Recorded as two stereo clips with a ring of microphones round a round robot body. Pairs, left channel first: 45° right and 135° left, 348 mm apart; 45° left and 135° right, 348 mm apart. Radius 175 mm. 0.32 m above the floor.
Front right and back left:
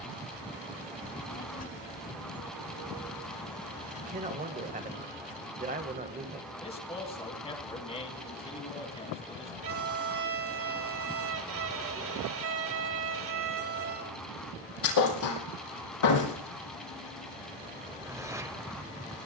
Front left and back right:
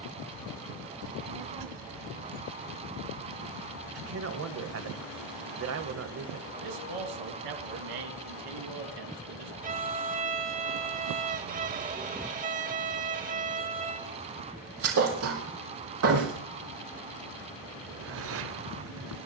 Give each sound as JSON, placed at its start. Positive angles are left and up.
{"t": 1.0, "sound": "a child speaking", "azimuth_deg": -110, "distance_m": 1.1}
{"t": 4.0, "sound": "a man speaking", "azimuth_deg": -165, "distance_m": 1.4}
{"t": 6.6, "sound": "a man speaking", "azimuth_deg": -120, "distance_m": 2.5}
{"t": 9.6, "sound": "a violin", "azimuth_deg": 170, "distance_m": 1.6}
{"t": 14.8, "sound": "a thud", "azimuth_deg": -85, "distance_m": 3.5}
{"t": 17.8, "sound": "a whoosh", "azimuth_deg": -150, "distance_m": 0.8}